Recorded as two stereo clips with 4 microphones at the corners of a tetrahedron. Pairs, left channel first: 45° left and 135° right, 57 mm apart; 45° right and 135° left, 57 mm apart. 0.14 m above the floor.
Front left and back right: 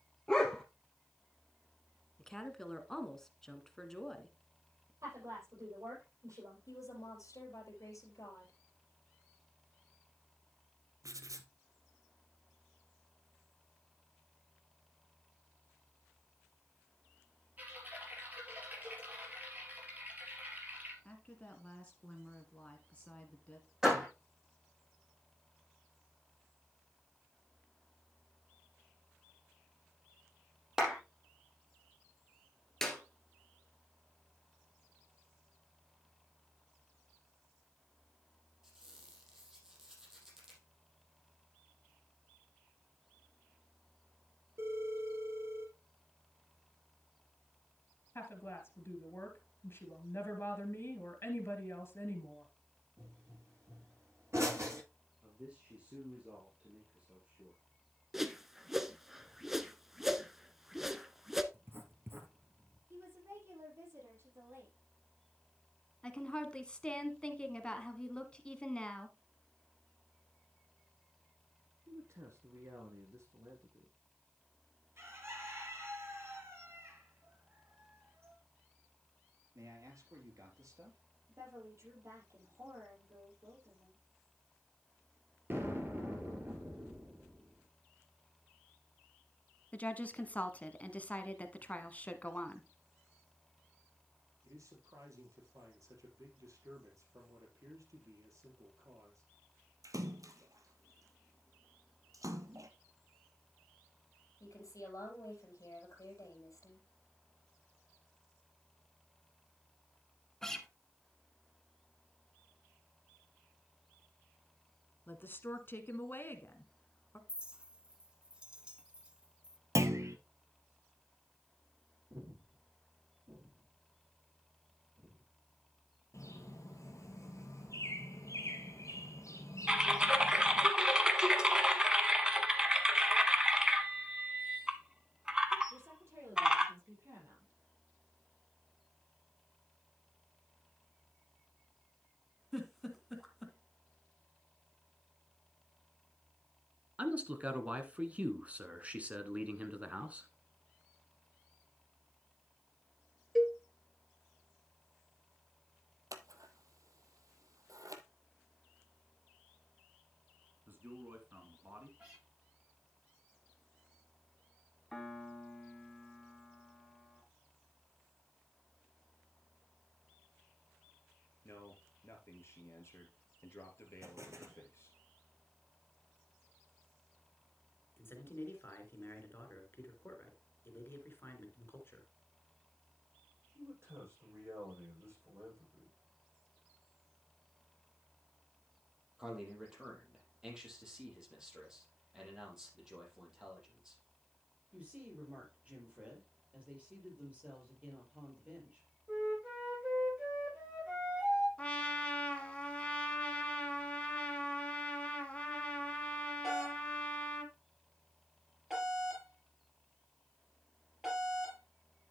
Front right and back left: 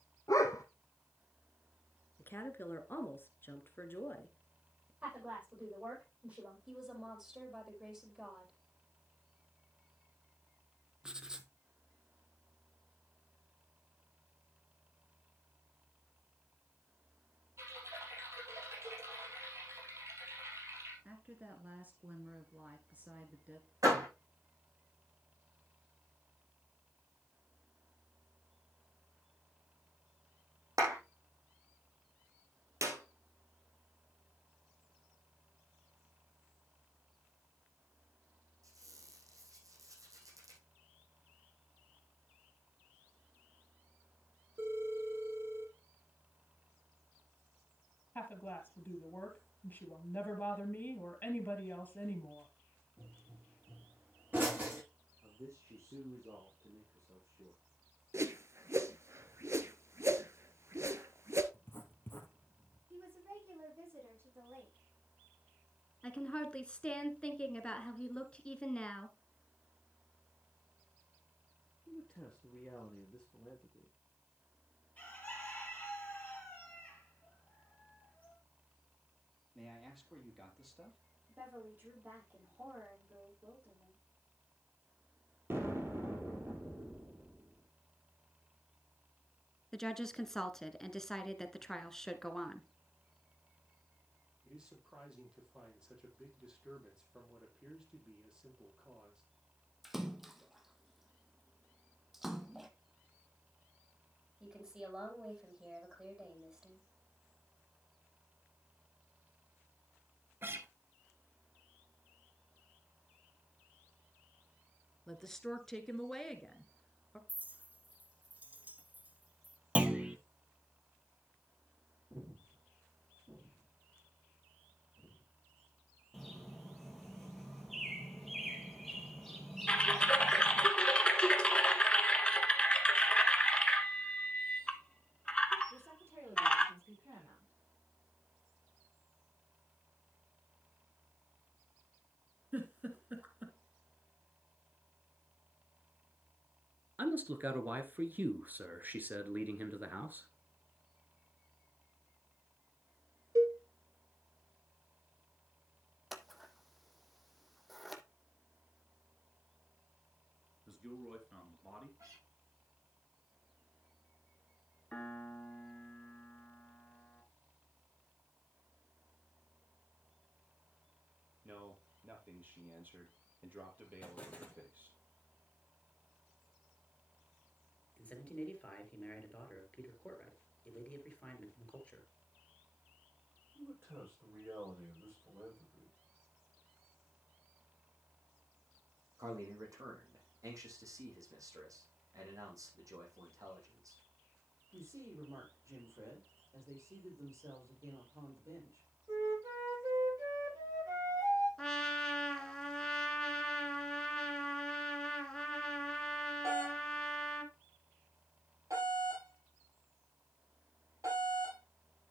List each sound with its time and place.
0.3 s a dog barking: 35° right, 1.3 m
2.2 s a woman speaking: 30° right, 1.3 m
5.0 s a woman speaking: 155° right, 6.5 m
6.7 s a woman speaking: 60° left, 4 m
11.0 s writing: 145° right, 0.8 m
17.6 s typing on a keyboard: 165° left, 3.5 m
21.1 s a woman speaking: 95° left, 1.6 m
23.8 s a door slam: 145° left, 6 m
30.8 s a clap: 145° left, 4 m
32.8 s a clap: 125° left, 2 m
38.6 s a squeak: 145° left, 4 m
44.6 s a phone ringing: 175° right, 2.5 m
48.1 s a woman speaking: 10° left, 2.5 m
53.0 s a pop: 170° right, 7.5 m
55.2 s a man speaking: 155° left, 2.5 m
58.1 s a whoosh: 140° left, 0.7 m
61.5 s writing: 90° right, 1.8 m
62.9 s a woman speaking: straight behind, 4.5 m
66.0 s a woman speaking: 5° right, 1.2 m
71.9 s a man speaking: 115° right, 1.9 m
75.0 s a bird: 105° right, 3 m
79.5 s a man speaking: 140° right, 4 m
81.3 s a woman speaking: 170° right, 5 m
85.5 s an explosion: 175° left, 3.5 m
89.7 s a woman speaking: 30° left, 1.1 m
94.4 s a man speaking: 150° right, 4 m
99.8 s a splash: 140° right, 0.8 m
104.4 s a woman speaking: 60° left, 4.5 m
110.4 s a guitar: 120° left, 1.0 m
115.1 s a woman speaking: 35° left, 1.4 m
117.3 s a clink: 165° left, 0.8 m
119.8 s a clunk: 155° right, 0.9 m
122.1 s breathing: straight behind, 6.5 m
126.1 s a bird: 45° left, 2 m
129.7 s typing on a keyboard: 85° right, 1.1 m
135.7 s a woman speaking: straight behind, 5.5 m
142.5 s a giggle: 130° left, 1.8 m
147.0 s a man speaking: 170° left, 1.4 m
153.3 s a cowbell: 135° left, 1.4 m
156.1 s scissors: 135° right, 0.8 m
160.7 s a man speaking: 145° right, 1.9 m
162.0 s a guitar: 155° left, 8 m
164.9 s a piano: 30° right, 1.2 m
171.4 s a man speaking: 80° left, 3 m
174.0 s an explosion: 110° right, 1.8 m
178.0 s a man speaking: 15° left, 2.5 m
183.6 s a man speaking: straight behind, 7.5 m
189.2 s a man speaking: 145° left, 4 m
194.7 s a woman speaking: 160° left, 4.5 m
199.1 s a flute: 155° left, 5 m
201.6 s a trumpet: 20° left, 1.6 m
206.4 s a doorbell: 145° left, 5 m